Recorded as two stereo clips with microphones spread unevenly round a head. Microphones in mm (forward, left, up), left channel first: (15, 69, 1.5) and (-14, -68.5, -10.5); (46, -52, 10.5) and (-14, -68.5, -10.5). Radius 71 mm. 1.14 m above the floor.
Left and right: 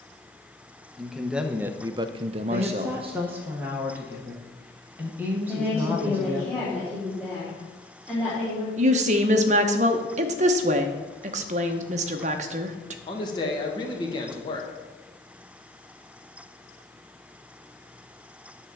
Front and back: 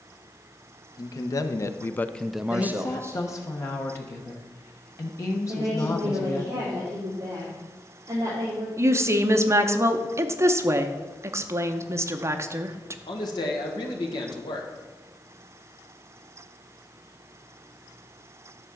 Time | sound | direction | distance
1.0 | a man speaking | 15° right | 1.1 m
2.5 | a woman speaking | 30° right | 1.0 m
5.5 | a woman speaking | 160° left | 3 m
8.8 | a woman speaking | 135° right | 0.8 m
13.1 | a man speaking | 20° left | 1.4 m